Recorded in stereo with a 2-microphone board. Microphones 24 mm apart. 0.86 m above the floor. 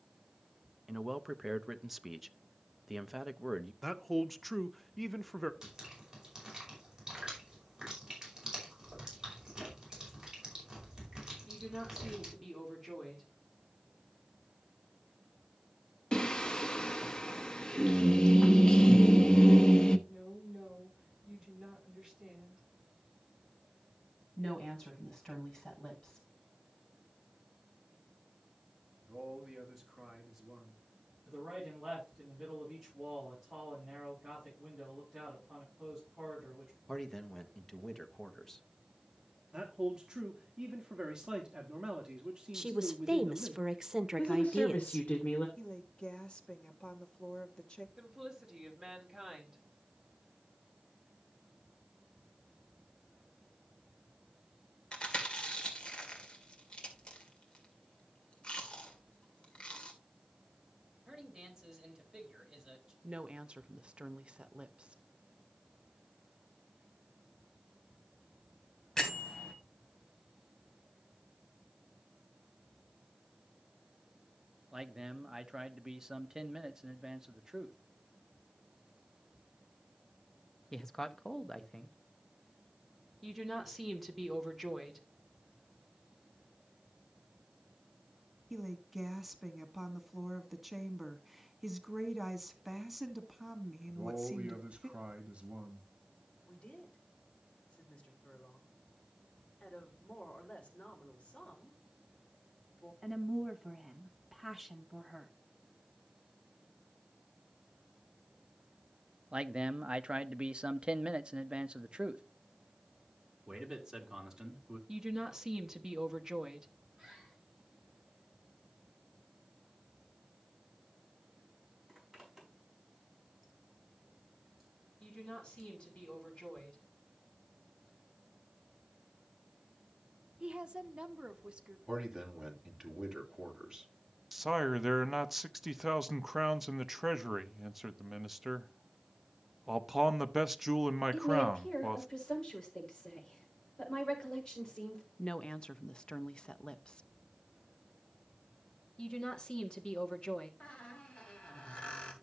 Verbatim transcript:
In a well-prepared written speech, the emphatic word... That holds true even for ver... You do not seem to be overjoyed. No, no, you do not understand. No answer from the sternly set lips. All the others cried as one. To the right and left, in the middle of each wall, a tall and narrow Gothic window looked out upon a closed corridor which... The party then went into winter quarters. That holds true even for very slight abnormalities, which seems... She was famous for eccentric ideas. Service you did, Mila. He lay gasping upon the floor of the chick. Simplicity of mankind. Turning dances into figure is a... No answer from the sternly set lips. Like them, I tried to be some ten minutes in advance of the truth. He has caught cold, I think. You do not seem to be overjoyed. He lay gasping upon the floor of the chamber, his great eyes fastened upon me in what seemed... All the others cried as one. We did, said Mister Furlong, at a more or less nominal sum. For an amour for him, passion for her. Like them, I tried to be some ten minutes in advance of the truth. Wait a bit, said Coniston. Who... You do not seem to be overjoyed. You do not seem to be overjoyed. He has a number of whiskers. The party then went into winter quarters. Sire, there are not sixty thousand crowns in the treasury, answered the minister. I'll pawn the best jewel in my it crown. It may appear whilst... a presumptuous thing to say, but my recollection seemed... No answer from the sternly set lips. You do not seem to be overjoyed.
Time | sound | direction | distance
0.9 | a man speaking | 5° right (ahead or behind) | 0.6 m
3.8 | a man speaking | centre (ahead or behind) | 0.7 m
5.6 | dripping | 20° right (ahead or behind) | 5 m
11.5 | a woman speaking | centre (ahead or behind) | 3 m
16.1 | singing | 35° left (ahead or behind) | 0.8 m
20.1 | a woman speaking | 15° right (ahead or behind) | 8.5 m
24.4 | a woman speaking | 25° left (ahead or behind) | 6.5 m
29.0 | a man speaking | 5° right (ahead or behind) | 2.5 m
31.2 | a man speaking | 10° right (ahead or behind) | 7.5 m
36.9 | a man speaking | 15° left (ahead or behind) | 1.2 m
39.5 | a man speaking | 30° right (ahead or behind) | 1.3 m
42.5 | a woman speaking | 25° right (ahead or behind) | 0.9 m
44.2 | a woman speaking | 80° left | 1.8 m
45.6 | a woman speaking | 40° left (ahead or behind) | 1.6 m
48.0 | a woman speaking | 10° right (ahead or behind) | 2.5 m
54.9 | chewing | 45° left (ahead or behind) | 2 m
61.1 | a man speaking | 20° right (ahead or behind) | 3.5 m
63.0 | a woman speaking | 45° right (ahead or behind) | 0.9 m
69.0 | a bell | 25° left (ahead or behind) | 2.5 m
74.7 | a man speaking | 20° right (ahead or behind) | 0.9 m
80.7 | a man speaking | 20° left (ahead or behind) | 0.7 m
83.2 | a woman speaking | centre (ahead or behind) | 2.0 m
88.5 | a woman speaking | 5° right (ahead or behind) | 1.3 m
93.9 | a man speaking | 45° right (ahead or behind) | 1.2 m
96.5 | a woman speaking | 55° left (ahead or behind) | 3 m
103.0 | a woman speaking | 10° right (ahead or behind) | 1.2 m
109.3 | a man speaking | 45° right (ahead or behind) | 0.6 m
113.5 | a man speaking | 20° right (ahead or behind) | 2.5 m
114.9 | a woman speaking | 20° right (ahead or behind) | 1.2 m
117.0 | a bird | 20° right (ahead or behind) | 8 m
121.9 | a zipper | 5° right (ahead or behind) | 4.5 m
125.0 | a woman speaking | 40° left (ahead or behind) | 5.5 m
130.4 | a woman speaking | 45° right (ahead or behind) | 1.1 m
131.9 | a man speaking | 15° right (ahead or behind) | 2.5 m
134.3 | a man speaking | 10° right (ahead or behind) | 0.7 m
141.1 | a woman speaking | 30° left (ahead or behind) | 3.5 m
145.2 | a woman speaking | 35° left (ahead or behind) | 0.5 m
149.0 | a woman speaking | 40° left (ahead or behind) | 1.6 m
150.6 | a squeak | 55° left (ahead or behind) | 2.5 m